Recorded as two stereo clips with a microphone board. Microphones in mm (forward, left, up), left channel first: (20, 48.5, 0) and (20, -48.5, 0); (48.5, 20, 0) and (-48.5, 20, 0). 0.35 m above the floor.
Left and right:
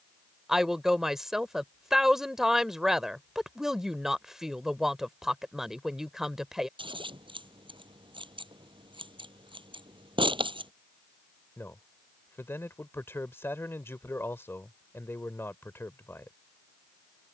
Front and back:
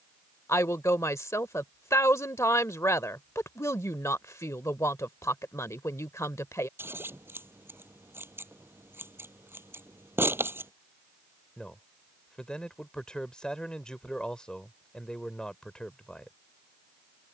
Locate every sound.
0.5 s a woman speaking: 10° right
6.8 s scissors: 115° right
11.6 s a man speaking: 70° left